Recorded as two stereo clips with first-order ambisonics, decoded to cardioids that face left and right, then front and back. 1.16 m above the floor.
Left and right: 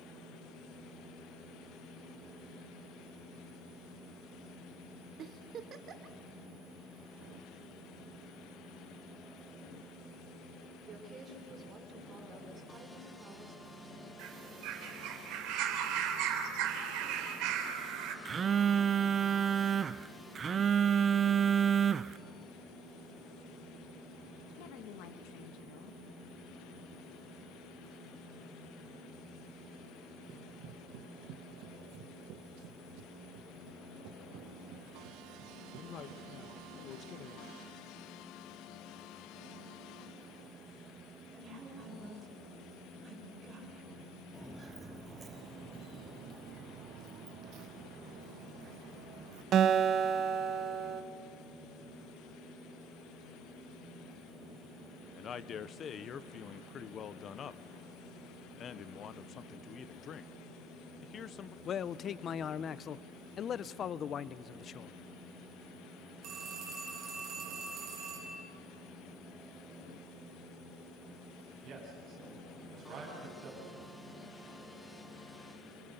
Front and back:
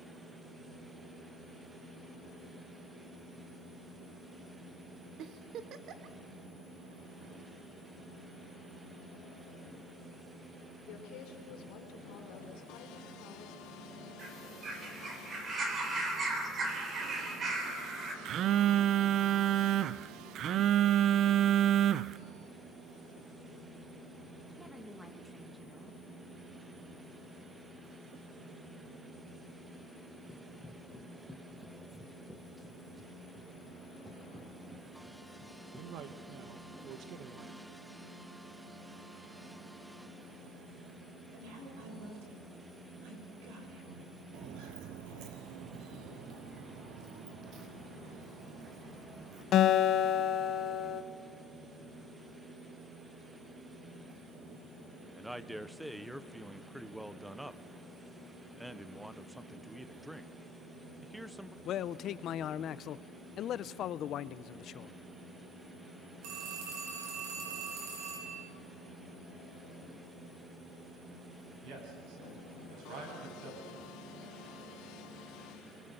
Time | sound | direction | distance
5.2 | a giggle | 140° right | 1.1 m
10.9 | a woman speaking | 25° right | 4 m
14.2 | a bird | 115° right | 3 m
18.2 | a phone buzzing | 145° right | 0.5 m
24.6 | a woman speaking | 90° left | 1.7 m
30.3 | running footsteps | 60° right | 1.4 m
35.8 | a man speaking | 140° left | 1.4 m
41.3 | a woman speaking | 160° right | 5 m
44.3 | footsteps | 175° right | 1.9 m
49.5 | a guitar | 40° right | 0.9 m
55.2 | a man speaking | 90° left | 0.5 m
61.6 | a man speaking | 35° left | 0.5 m
66.2 | a phone ringing | 145° right | 7.5 m
71.6 | a man speaking | 145° right | 8.5 m